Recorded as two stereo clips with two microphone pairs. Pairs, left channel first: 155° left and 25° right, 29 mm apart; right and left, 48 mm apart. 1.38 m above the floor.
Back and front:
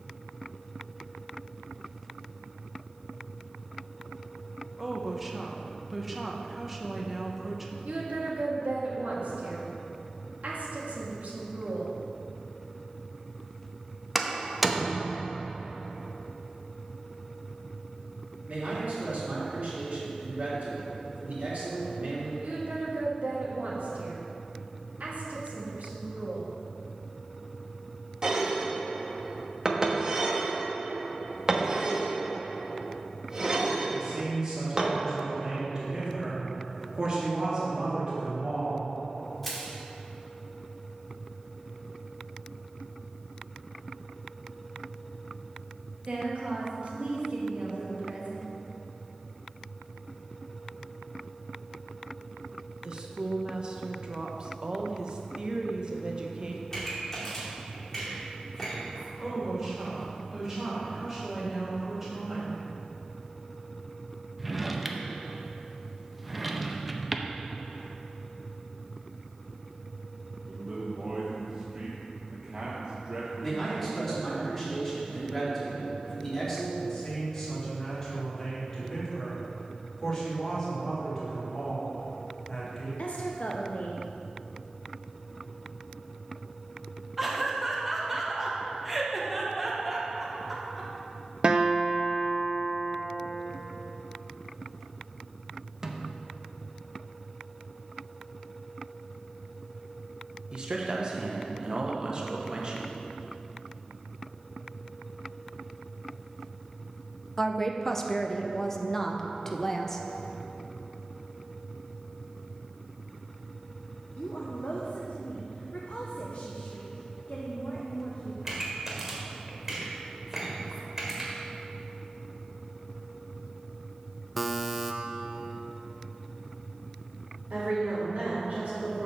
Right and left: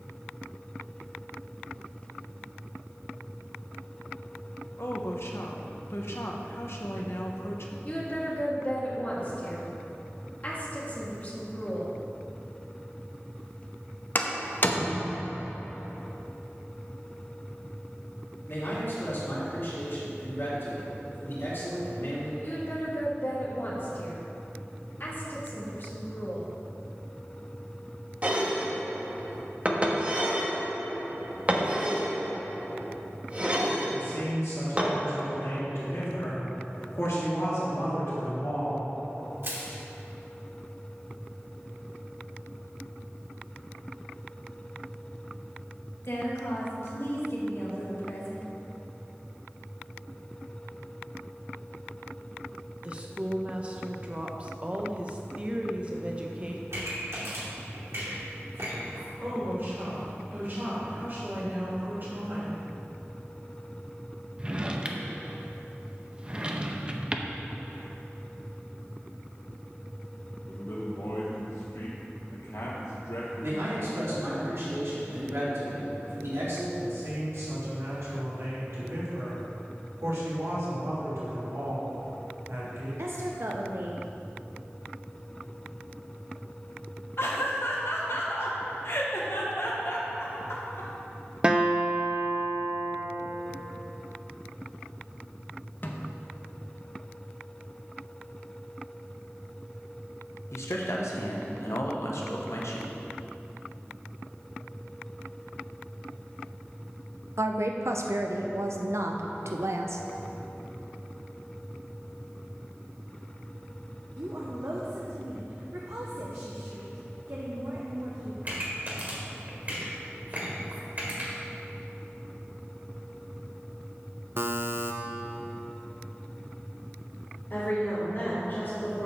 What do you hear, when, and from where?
4.8 s a woman speaking: 110° right, 0.8 m
7.8 s a woman speaking: 30° right, 1.7 m
14.2 s a door slam: 115° right, 0.8 m
18.5 s a man speaking: 50° right, 3 m
22.4 s a woman speaking: 45° right, 1.9 m
28.2 s dishes clattering: 35° left, 1.2 m
33.9 s a man speaking: 90° right, 2.5 m
39.4 s crushing: 70° left, 1.8 m
46.0 s a woman speaking: 65° right, 1.8 m
52.8 s a woman speaking: 30° left, 0.9 m
56.7 s a pop: 80° left, 2.5 m
59.2 s a woman speaking: 50° left, 3 m
64.4 s a drawer: 60° left, 0.6 m
70.5 s a man speaking: 90° right, 1.0 m
73.4 s a man speaking: 80° left, 3 m
76.8 s a man speaking: 80° left, 3 m
83.0 s a woman speaking: 120° left, 0.6 m
87.2 s laughter: 110° right, 1.7 m
91.4 s a guitar: 25° left, 0.9 m
95.8 s a snare drum: 90° right, 0.6 m
100.5 s a man speaking: 85° right, 1.1 m
107.4 s a woman speaking: 80° left, 0.7 m
114.2 s a woman speaking: 120° left, 0.9 m
118.4 s a pop: 50° left, 1.6 m
124.4 s a buzzer: 70° left, 0.6 m
127.5 s a woman speaking: 35° right, 3 m